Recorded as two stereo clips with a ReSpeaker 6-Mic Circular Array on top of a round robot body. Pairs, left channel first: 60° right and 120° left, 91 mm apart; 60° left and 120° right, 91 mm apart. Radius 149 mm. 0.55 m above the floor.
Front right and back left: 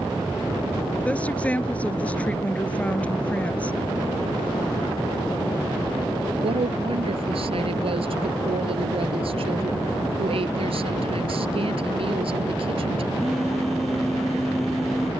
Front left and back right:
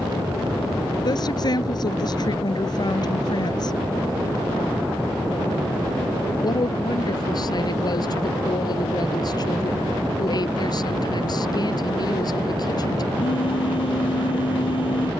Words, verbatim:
The best examples of this treatment are found in France. What a wonderful sight it was to the poor little Ruggles children, who ate their sometimes scanty meals on the kitchen table.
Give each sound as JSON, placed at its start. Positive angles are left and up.
{"t": 1.1, "sound": "a woman speaking", "azimuth_deg": 15}
{"t": 6.4, "sound": "a woman speaking", "azimuth_deg": 105}
{"t": 13.2, "sound": "a phone buzzing", "azimuth_deg": 30}